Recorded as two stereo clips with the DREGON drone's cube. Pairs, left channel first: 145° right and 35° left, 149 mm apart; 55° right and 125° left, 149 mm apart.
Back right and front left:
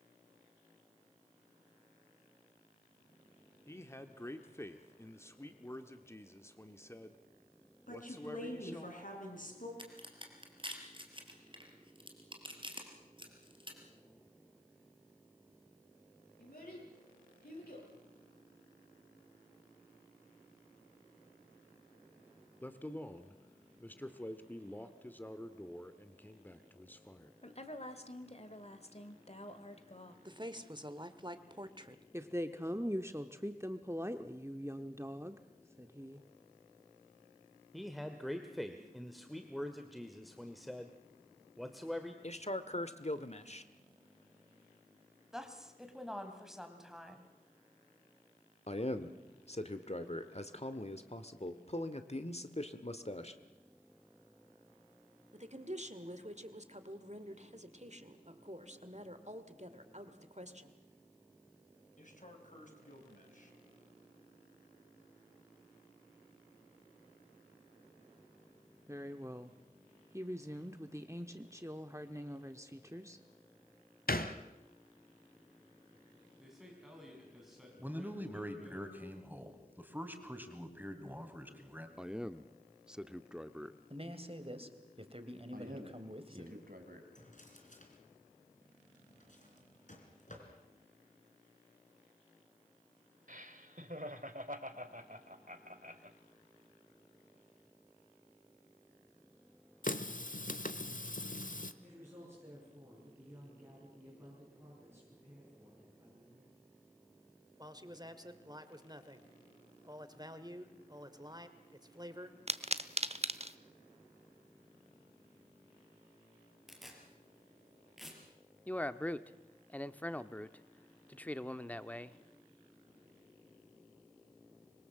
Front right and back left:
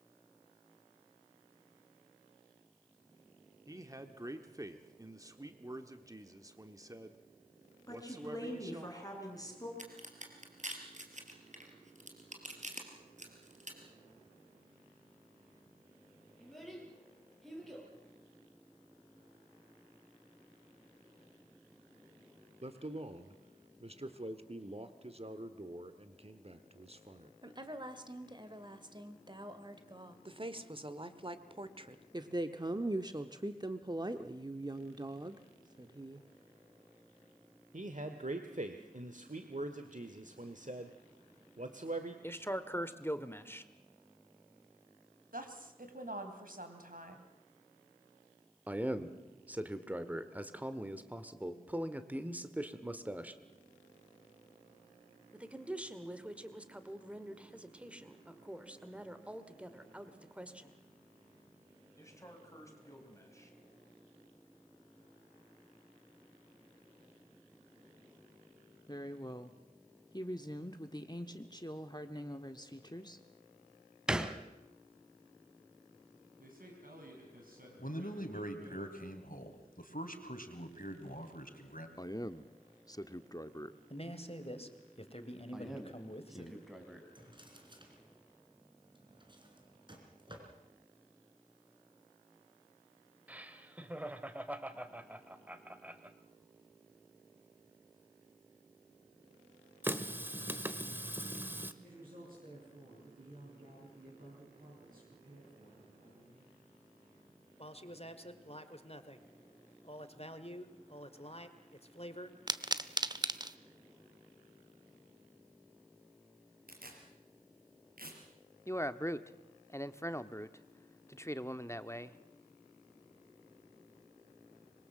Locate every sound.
3.7 s a man speaking: 165° left, 1.1 m
7.9 s a woman speaking: 120° right, 5 m
9.8 s a crack: 90° left, 3 m
16.4 s a child speaking: 145° right, 9 m
22.6 s a man speaking: 140° left, 1.1 m
27.4 s a woman speaking: straight behind, 1.8 m
30.2 s a woman speaking: 85° left, 1.2 m
32.1 s a woman speaking: 90° left, 0.9 m
37.7 s a man speaking: 125° left, 1.3 m
42.2 s a man speaking: 125° right, 1.3 m
45.3 s a woman speaking: 120° left, 3 m
48.7 s a man speaking: 160° right, 1.5 m
55.3 s a woman speaking: 45° left, 1.7 m
62.0 s a man speaking: 125° right, 3.5 m
68.9 s a woman speaking: 20° right, 0.9 m
74.1 s a thud: 150° right, 1.3 m
76.4 s a man speaking: 120° left, 4 m
77.8 s a man speaking: 45° right, 2.5 m
82.0 s a man speaking: 45° right, 0.8 m
83.9 s a man speaking: 10° right, 2 m
85.5 s a man speaking: 35° left, 3 m
87.2 s a drawer: straight behind, 3.5 m
93.3 s laughter: 45° left, 1.7 m
99.8 s a running tap: 160° right, 1.1 m
101.8 s a woman speaking: 110° left, 7.5 m
107.6 s a man speaking: 25° right, 1.7 m
112.5 s a pop: 70° left, 0.8 m
116.7 s tearing paper: 125° left, 4.5 m
118.7 s a man speaking: 85° right, 0.7 m